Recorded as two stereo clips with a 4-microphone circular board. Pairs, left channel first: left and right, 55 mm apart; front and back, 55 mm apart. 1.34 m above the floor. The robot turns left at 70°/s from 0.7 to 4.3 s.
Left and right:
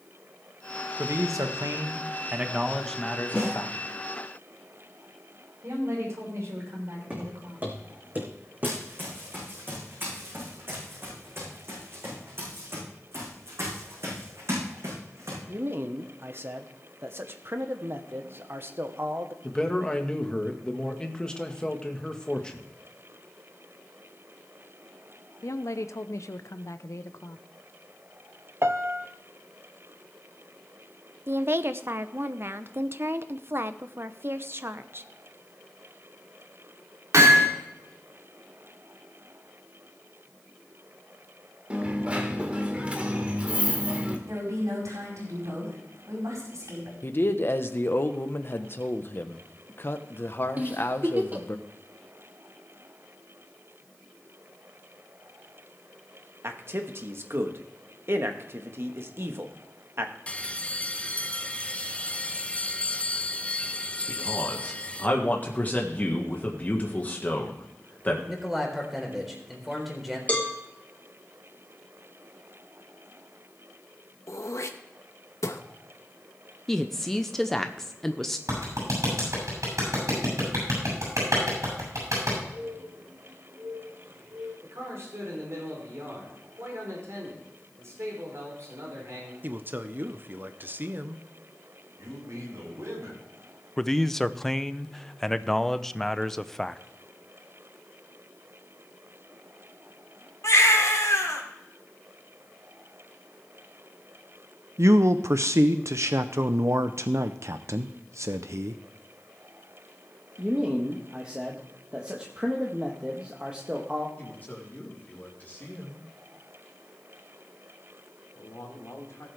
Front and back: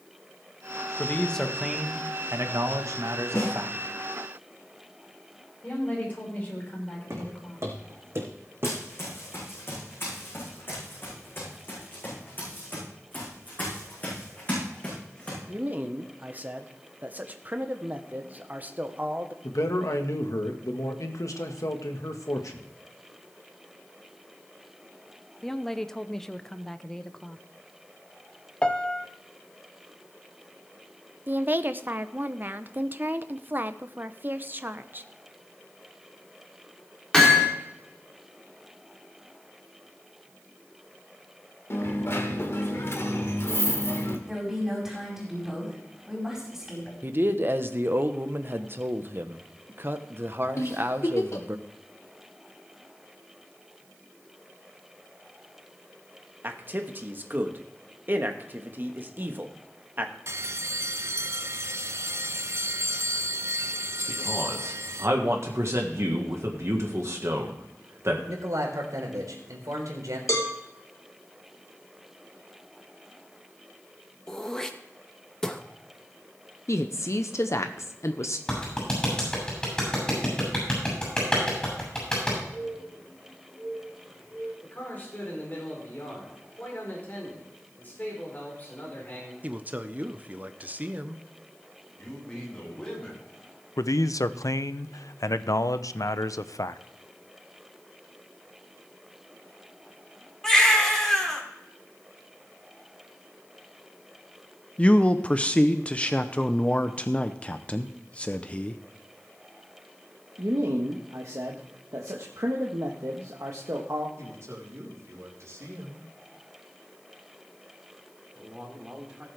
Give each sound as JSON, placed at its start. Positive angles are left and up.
{"t": 1.0, "sound": "a man speaking", "azimuth_deg": -55, "distance_m": 1.3}
{"t": 3.3, "sound": "a snare drum", "azimuth_deg": 25, "distance_m": 8.0}
{"t": 5.6, "sound": "a woman speaking", "azimuth_deg": -60, "distance_m": 5.5}
{"t": 7.1, "sound": "footsteps", "azimuth_deg": -150, "distance_m": 4.0}
{"t": 8.6, "sound": "running footsteps", "azimuth_deg": -35, "distance_m": 6.5}
{"t": 15.5, "sound": "a man speaking", "azimuth_deg": -125, "distance_m": 1.1}
{"t": 19.4, "sound": "a man speaking", "azimuth_deg": 15, "distance_m": 1.6}
{"t": 25.4, "sound": "a woman speaking", "azimuth_deg": 80, "distance_m": 0.8}
{"t": 28.6, "sound": "a piano", "azimuth_deg": -70, "distance_m": 0.7}
{"t": 31.3, "sound": "a woman speaking", "azimuth_deg": -130, "distance_m": 0.7}
{"t": 37.1, "sound": "hammering", "azimuth_deg": -75, "distance_m": 3.5}
{"t": 41.7, "sound": "a dropped coin", "azimuth_deg": -25, "distance_m": 1.5}
{"t": 44.3, "sound": "a woman speaking", "azimuth_deg": -100, "distance_m": 4.5}
{"t": 47.0, "sound": "a man speaking", "azimuth_deg": 130, "distance_m": 1.0}
{"t": 50.6, "sound": "a giggle", "azimuth_deg": -30, "distance_m": 1.2}
{"t": 56.4, "sound": "a man speaking", "azimuth_deg": -130, "distance_m": 1.3}
{"t": 60.3, "sound": "a bell", "azimuth_deg": 150, "distance_m": 0.6}
{"t": 64.1, "sound": "a man speaking", "azimuth_deg": 145, "distance_m": 1.5}
{"t": 68.3, "sound": "a man speaking", "azimuth_deg": 180, "distance_m": 4.0}
{"t": 70.3, "sound": "a cowbell", "azimuth_deg": 25, "distance_m": 1.7}
{"t": 74.3, "sound": "throat clearing", "azimuth_deg": 75, "distance_m": 1.0}
{"t": 76.7, "sound": "a woman speaking", "azimuth_deg": 5, "distance_m": 0.8}
{"t": 78.5, "sound": "a clap", "azimuth_deg": -75, "distance_m": 7.0}
{"t": 82.5, "sound": "a bird", "azimuth_deg": -40, "distance_m": 7.0}
{"t": 84.6, "sound": "a man speaking", "azimuth_deg": -60, "distance_m": 4.5}
{"t": 89.4, "sound": "a man speaking", "azimuth_deg": -130, "distance_m": 0.8}
{"t": 92.0, "sound": "a man speaking", "azimuth_deg": -70, "distance_m": 5.5}
{"t": 93.8, "sound": "a man speaking", "azimuth_deg": 5, "distance_m": 0.5}
{"t": 100.4, "sound": "a baby crying", "azimuth_deg": 80, "distance_m": 2.5}
{"t": 104.8, "sound": "a man speaking", "azimuth_deg": -65, "distance_m": 0.6}
{"t": 110.4, "sound": "a man speaking", "azimuth_deg": -160, "distance_m": 1.3}
{"t": 114.2, "sound": "a man speaking", "azimuth_deg": 145, "distance_m": 3.5}
{"t": 118.3, "sound": "a man speaking", "azimuth_deg": 110, "distance_m": 3.5}